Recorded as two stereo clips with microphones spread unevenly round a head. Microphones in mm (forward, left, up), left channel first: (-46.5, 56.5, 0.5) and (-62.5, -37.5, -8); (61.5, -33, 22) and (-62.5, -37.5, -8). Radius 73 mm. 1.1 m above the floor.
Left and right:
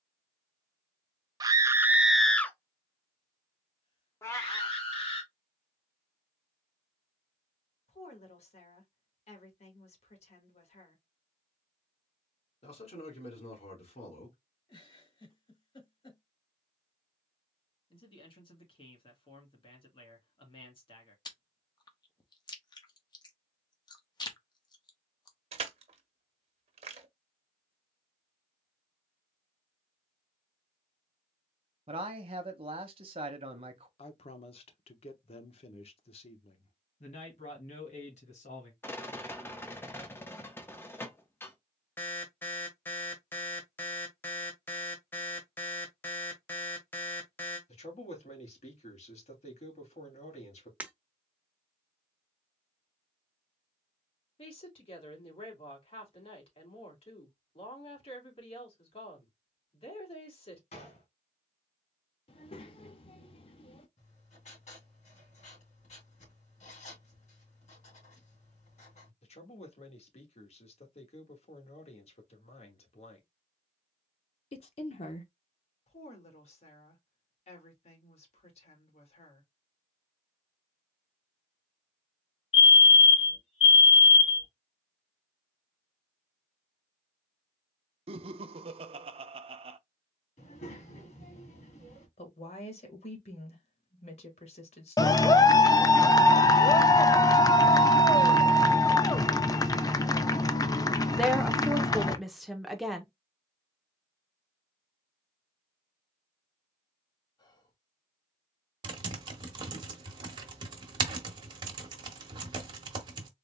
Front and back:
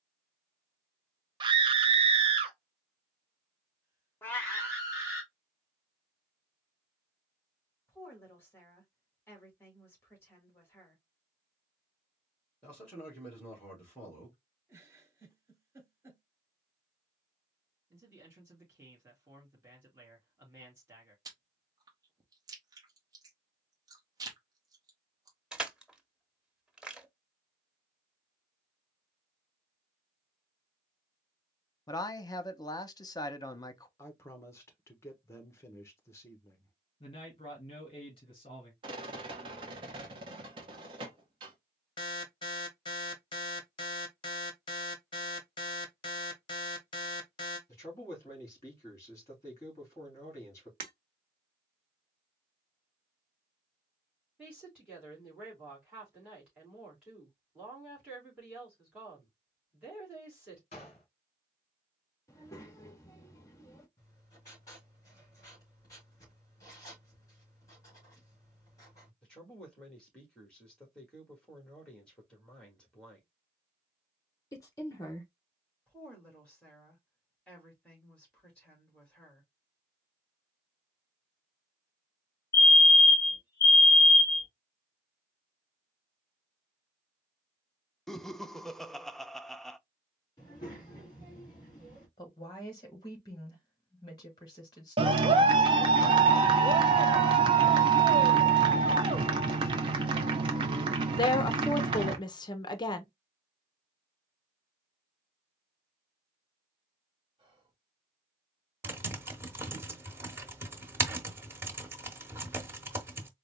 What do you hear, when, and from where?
1.4 s a scream: 140° right, 0.7 m; by 5.2 s 105° left, 1.9 m
4.2 s a cat meowing: 45° left, 0.7 m
7.9 s a woman speaking: 80° left, 1.5 m
12.6 s a man speaking: 90° left, 2 m
14.7 s a giggle: 100° left, 1.7 m
17.9 s a man speaking: 110° left, 2 m
21.2 s chewing: 125° left, 1.0 m
25.5 s crushing: 85° right, 1.0 m
31.9 s a man speaking: 60° right, 0.8 m
34.0 s a man speaking: 80° left, 0.9 m
37.0 s a man speaking: 65° left, 1.5 m
38.8 s a rattle: 145° left, 0.9 m
42.0 s an alarm: 25° left, 1.0 m
47.7 s a man speaking: 75° left, 2.5 m
50.8 s breaking glass: 175° right, 1.1 m
54.4 s a woman speaking: 100° left, 2.5 m
60.7 s a gunshot: 55° left, 1.3 m
62.3 s a child speaking: 65° left, 0.7 m
64.0 s writing: 75° left, 2.5 m
69.2 s a man speaking: 90° left, 1.4 m
74.5 s a woman speaking: 75° left, 0.9 m
75.9 s a woman speaking: 90° left, 1.8 m
82.5 s a fire alarm: 80° left, 2 m
88.1 s laughter: 90° right, 0.5 m
90.4 s a child speaking: 65° left, 1.7 m
92.2 s a woman speaking: 70° left, 1.4 m
95.0 s a clap: 135° left, 0.6 m
101.2 s a woman speaking: 25° right, 0.6 m
107.4 s whispering: 125° left, 1.5 m
108.8 s typing on a keyboard: 100° right, 1.0 m